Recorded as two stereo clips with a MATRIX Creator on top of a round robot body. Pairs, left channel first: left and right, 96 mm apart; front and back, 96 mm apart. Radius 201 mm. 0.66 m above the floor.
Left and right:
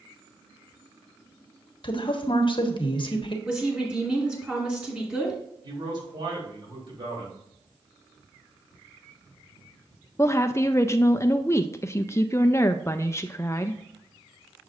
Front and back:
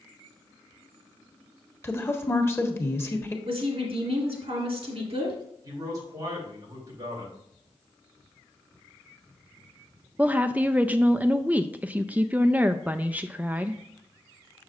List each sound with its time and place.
1.8 s a woman speaking: 65° left, 1.4 m
3.5 s a woman speaking: 170° right, 3 m
5.6 s a man speaking: 130° right, 3 m
10.2 s a woman speaking: 120° left, 0.6 m